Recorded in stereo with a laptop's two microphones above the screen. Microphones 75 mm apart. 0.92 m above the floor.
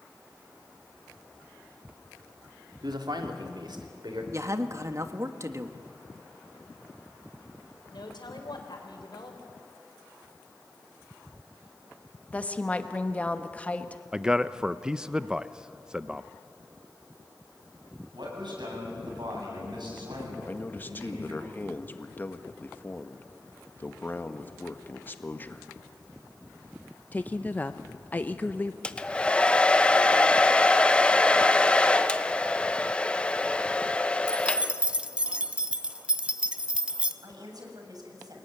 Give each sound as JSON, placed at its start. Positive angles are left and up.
{"t": 2.8, "sound": "a man speaking", "side_deg": -70, "distance_m": 2.5}
{"t": 4.3, "sound": "a man speaking", "side_deg": -40, "distance_m": 1.5}
{"t": 7.9, "sound": "a woman speaking", "side_deg": 80, "distance_m": 4.5}
{"t": 12.3, "sound": "a woman speaking", "side_deg": 20, "distance_m": 1.1}
{"t": 14.1, "sound": "a man speaking", "side_deg": -10, "distance_m": 0.6}
{"t": 18.1, "sound": "a man speaking", "side_deg": -85, "distance_m": 8.5}
{"t": 20.5, "sound": "a man speaking", "side_deg": 25, "distance_m": 1.5}
{"t": 27.1, "sound": "a woman speaking", "side_deg": 20, "distance_m": 0.7}
{"t": 28.8, "sound": "a hair dryer", "side_deg": 15, "distance_m": 1.0}
{"t": 34.3, "sound": "keys jangling", "side_deg": -15, "distance_m": 1.3}
{"t": 37.2, "sound": "a woman speaking", "side_deg": -60, "distance_m": 6.5}